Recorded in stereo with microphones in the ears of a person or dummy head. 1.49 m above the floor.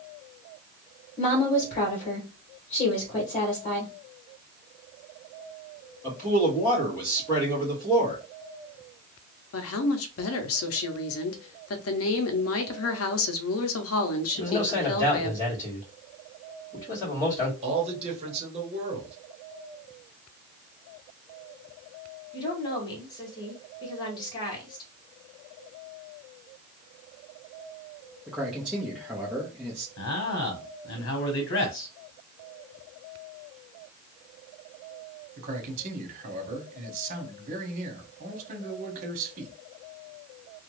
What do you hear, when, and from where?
1.2 s a woman speaking: 40° left (ahead or behind), 1.2 m
6.0 s a man speaking: 20° left (ahead or behind), 1.5 m
9.5 s a woman speaking: 75° left (ahead or behind), 0.6 m
14.3 s a man speaking: 20° left (ahead or behind), 1.7 m
17.6 s a man speaking: 35° right (ahead or behind), 1.2 m
22.3 s a woman speaking: 30° left (ahead or behind), 1.3 m
28.3 s a man speaking: centre (ahead or behind), 0.9 m
30.0 s a man speaking: 65° left (ahead or behind), 0.9 m
35.4 s a man speaking: 40° right (ahead or behind), 1.3 m